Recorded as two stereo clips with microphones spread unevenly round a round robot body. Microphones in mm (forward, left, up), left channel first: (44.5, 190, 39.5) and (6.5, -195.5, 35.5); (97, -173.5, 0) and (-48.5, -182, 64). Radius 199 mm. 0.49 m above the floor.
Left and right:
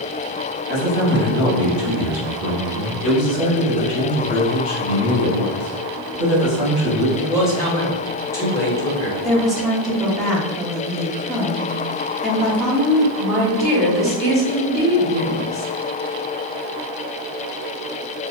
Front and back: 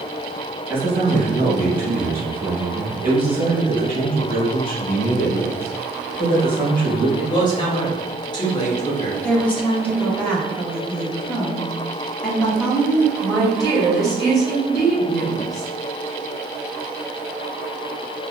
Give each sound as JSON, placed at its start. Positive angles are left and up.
{"t": 0.7, "sound": "a man speaking", "azimuth_deg": 45, "distance_m": 1.8}
{"t": 7.2, "sound": "a man speaking", "azimuth_deg": 5, "distance_m": 1.3}
{"t": 9.2, "sound": "a woman speaking", "azimuth_deg": -5, "distance_m": 1.0}
{"t": 13.2, "sound": "a woman speaking", "azimuth_deg": 5, "distance_m": 1.7}